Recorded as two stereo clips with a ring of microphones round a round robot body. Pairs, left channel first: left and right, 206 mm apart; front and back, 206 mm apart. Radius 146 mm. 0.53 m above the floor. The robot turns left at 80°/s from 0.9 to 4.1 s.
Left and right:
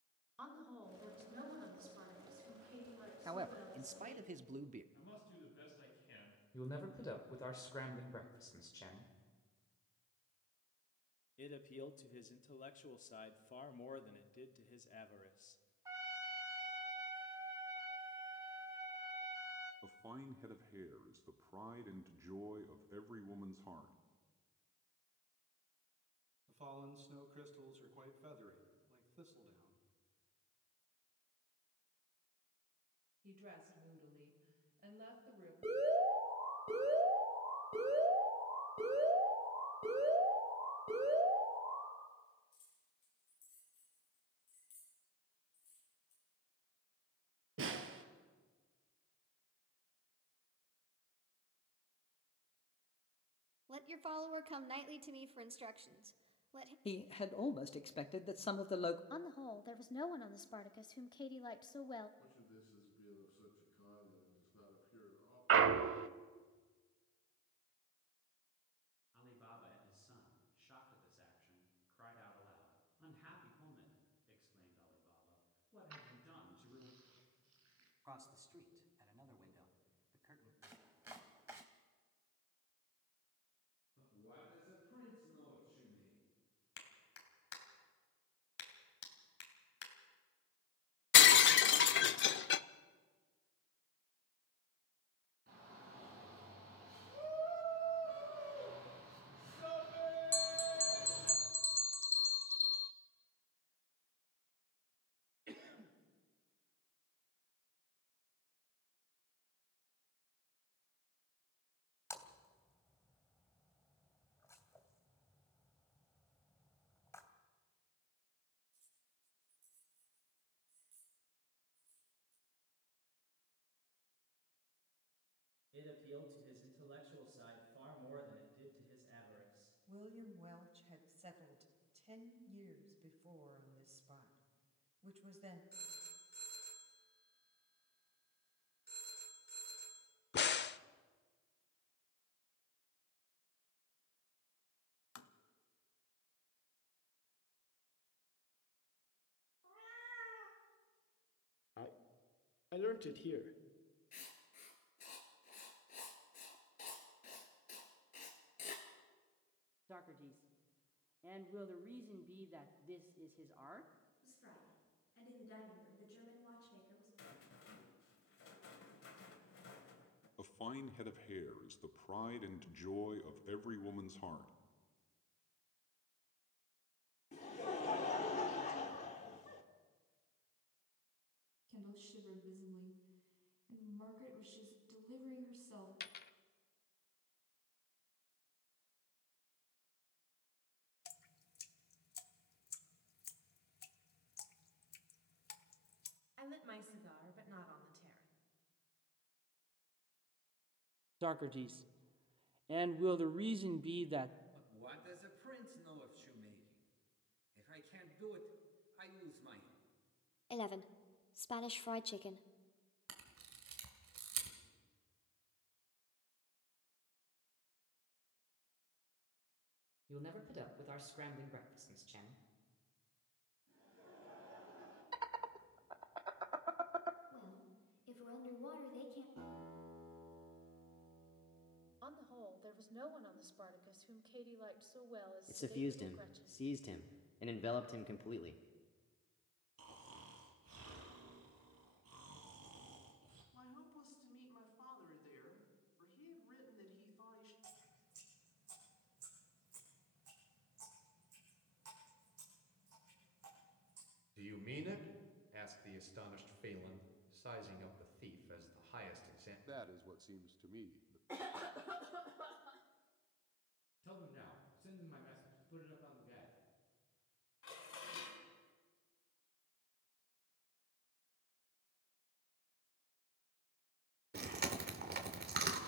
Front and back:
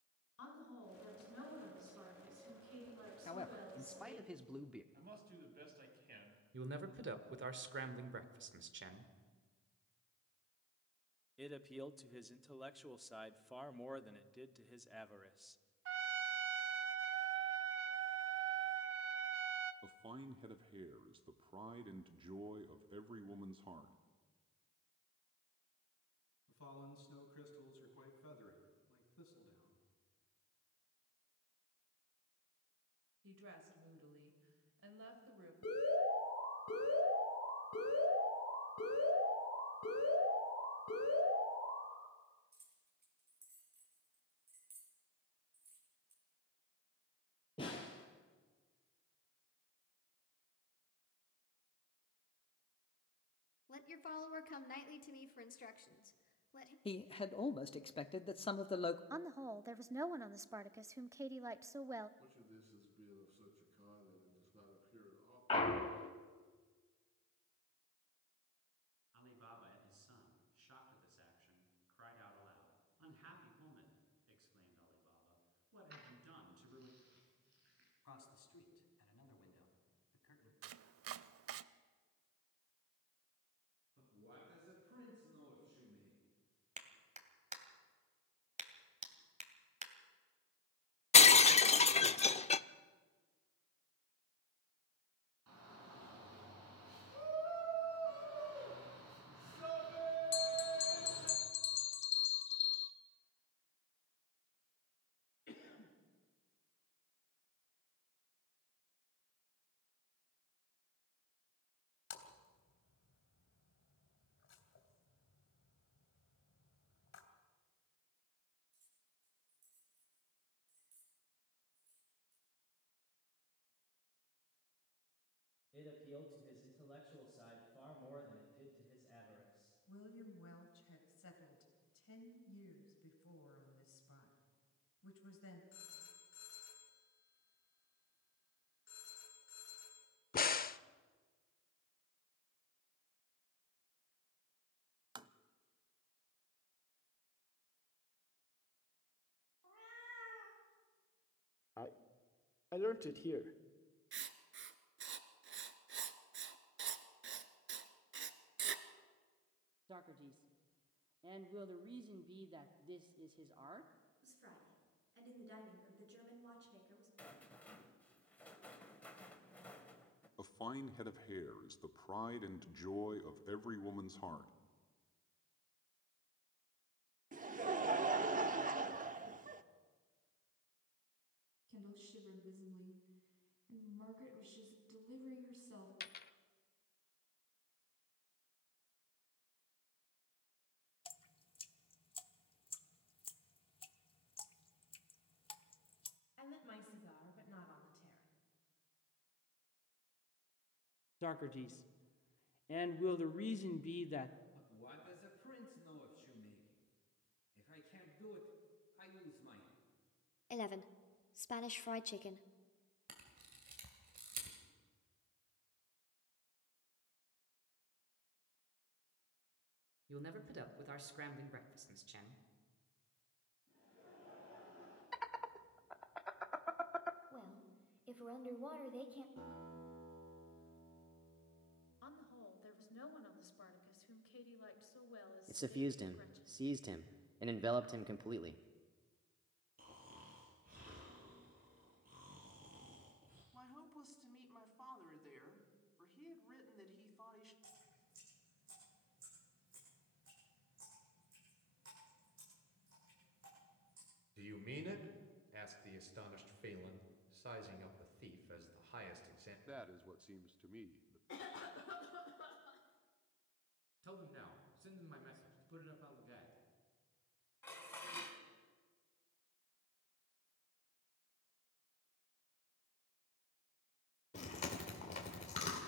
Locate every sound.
0.4 s a woman speaking: 5° right, 5.5 m; by 4.2 s 100° left, 5.5 m
3.2 s a man speaking: 30° right, 0.8 m; by 4.8 s 95° right, 0.8 m
4.9 s a man speaking: 140° left, 4.5 m
6.5 s a man speaking: 165° left, 1.8 m
11.4 s a man speaking: 90° left, 1.0 m
15.8 s a trumpet: 165° right, 0.8 m
19.8 s a man speaking: 150° right, 0.7 m
26.5 s a man speaking: 35° right, 4 m
33.2 s a woman speaking: 145° right, 3 m
35.6 s an alarm: 35° right, 6 m
42.5 s keys jangling: 140° left, 7.5 m
47.6 s a snare drum: 75° right, 1.8 m
53.7 s a woman speaking: 35° right, 1.1 m
56.9 s a man speaking: 45° left, 0.7 m
59.1 s a woman speaking: 125° left, 0.7 m
62.2 s a man speaking: 120° left, 6.5 m
65.5 s a clunk: 75° right, 0.8 m
69.1 s a man speaking: 175° right, 6 m
75.9 s keys jangling: 120° right, 4 m
78.0 s a man speaking: 15° right, 3.5 m
80.6 s chopping: 170° right, 0.5 m
84.0 s a man speaking: 150° left, 7 m
86.8 s a clap: 125° left, 2.5 m
91.1 s breaking glass: 60° left, 0.6 m
95.5 s a shout: 150° right, 5 m
100.3 s a bell: 10° left, 1.0 m
105.5 s a cough: 55° right, 3.5 m
112.1 s a splash: 10° left, 3 m
118.7 s keys jangling: 140° right, 9 m
125.7 s a man speaking: 90° right, 3 m
129.9 s a woman speaking: 35° right, 3.5 m
135.7 s a phone ringing: 50° right, 4 m
140.3 s a crack: 50° left, 0.7 m
145.2 s tapping: 110° left, 0.8 m
149.6 s a cat meowing: 145° right, 5 m
151.8 s a man speaking: 75° left, 1.2 m
154.1 s writing: 155° left, 1.3 m
159.9 s a man speaking: 160° right, 1.0 m
164.2 s a woman speaking: 150° left, 7.5 m
167.2 s a rattle: 85° left, 2.5 m
170.4 s a man speaking: 60° left, 1.0 m
177.3 s laughter: 140° left, 1.2 m
181.7 s a woman speaking: 130° right, 3.5 m
186.0 s a dropped coin: 45° left, 0.9 m
191.1 s dripping: 60° left, 0.9 m
196.4 s a woman speaking: 60° right, 3 m
201.2 s a man speaking: 40° right, 0.8 m
204.6 s a man speaking: 65° right, 3.5 m
210.5 s a woman speaking: 35° left, 0.8 m
213.1 s a camera shutter: 120° right, 1.8 m
220.1 s a man speaking: 150° right, 1.5 m
223.7 s laughter: 120° right, 4.5 m
225.1 s laughter: 90° right, 0.9 m
227.3 s a woman speaking: 95° left, 2.5 m
229.4 s a guitar: 130° right, 7 m
232.0 s a woman speaking: 25° right, 2 m
235.5 s a man speaking: 125° left, 0.7 m
239.8 s snoring: 115° right, 3.5 m
243.5 s a woman speaking: 90° left, 4 m
247.6 s dripping: 125° right, 9.5 m
254.4 s a man speaking: 135° right, 2 m
259.7 s a man speaking: 105° right, 0.7 m
261.3 s a cough: 15° right, 1.5 m
264.0 s a man speaking: 155° left, 5 m
267.6 s dishes clattering: 80° left, 4 m
274.3 s chewing: 60° right, 1.9 m